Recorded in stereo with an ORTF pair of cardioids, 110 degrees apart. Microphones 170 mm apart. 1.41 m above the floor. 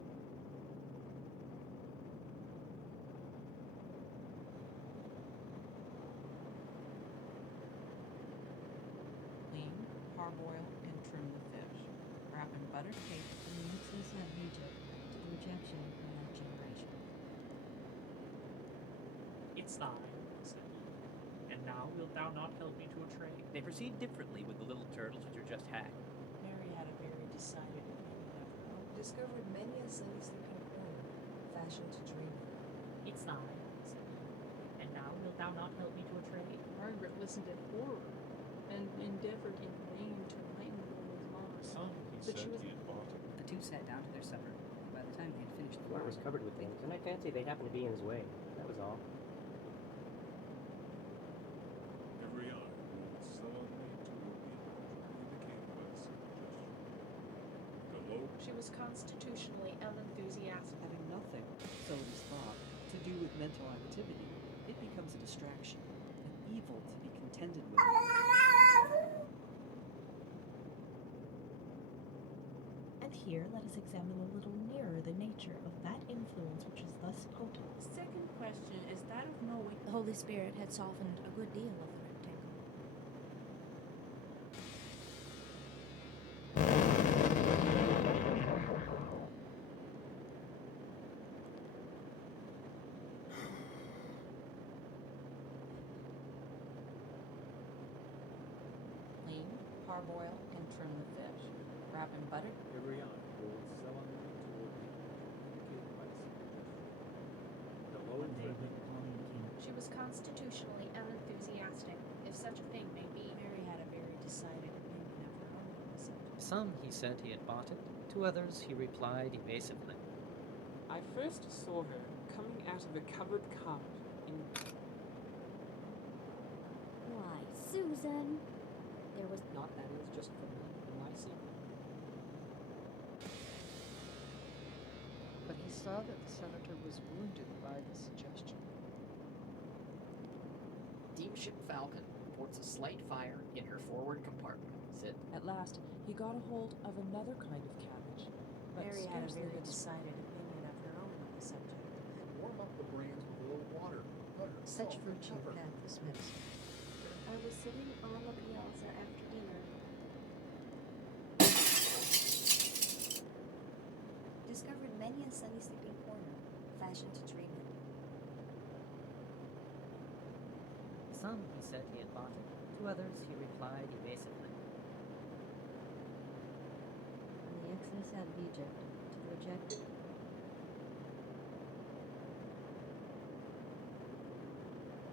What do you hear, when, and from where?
9.5 s a woman speaking: 55° left, 0.9 m
13.5 s a woman speaking: 40° left, 1.2 m
19.6 s a man speaking: 65° right, 1.4 m
23.5 s a man speaking: 5° right, 0.6 m
26.4 s a woman speaking: 35° right, 1.5 m
28.9 s a woman speaking: 50° right, 1.8 m
33.0 s a man speaking: 55° right, 1.0 m
36.7 s a woman speaking: 30° left, 0.8 m
41.6 s a man speaking: 40° right, 1.4 m
43.3 s a man speaking: 50° left, 0.8 m
45.8 s a man speaking: 25° left, 0.7 m
52.2 s a man speaking: 60° right, 1.3 m
58.4 s a woman speaking: 55° right, 1.8 m
60.8 s a man speaking: 40° right, 0.9 m
67.8 s a scream: 55° right, 1.9 m
73.0 s a woman speaking: 40° left, 1.1 m
77.8 s a woman speaking: 50° right, 1.2 m
79.9 s a woman speaking: 55° right, 0.6 m
86.6 s an explosion: 45° left, 0.7 m
93.3 s breathing: 45° left, 1.0 m
99.2 s a woman speaking: 25° right, 1.2 m
102.7 s a man speaking: 15° left, 0.8 m
108.2 s a man speaking: 50° right, 2.0 m
109.6 s a woman speaking: 55° right, 1.9 m
113.3 s a woman speaking: 50° right, 1.0 m
116.4 s a man speaking: 65° right, 0.6 m
120.9 s a woman speaking: 30° left, 0.7 m
124.5 s a camera shutter: 10° left, 0.7 m
127.1 s a woman speaking: 30° left, 0.6 m
129.5 s a man speaking: 30° right, 1.1 m
135.5 s a woman speaking: 5° left, 0.6 m
141.2 s a man speaking: 55° right, 1.5 m
145.3 s a woman speaking: 25° left, 0.6 m
148.8 s a woman speaking: 15° right, 1.0 m
152.3 s a man speaking: 65° right, 1.6 m
154.7 s a woman speaking: 50° right, 1.3 m
157.2 s a woman speaking: 50° right, 1.7 m
161.4 s breaking glass: 55° right, 2 m
164.4 s a woman speaking: 60° right, 1.5 m
171.1 s a man speaking: 15° right, 0.5 m
177.5 s a woman speaking: 10° right, 0.6 m
179.7 s a cowbell: 55° right, 0.7 m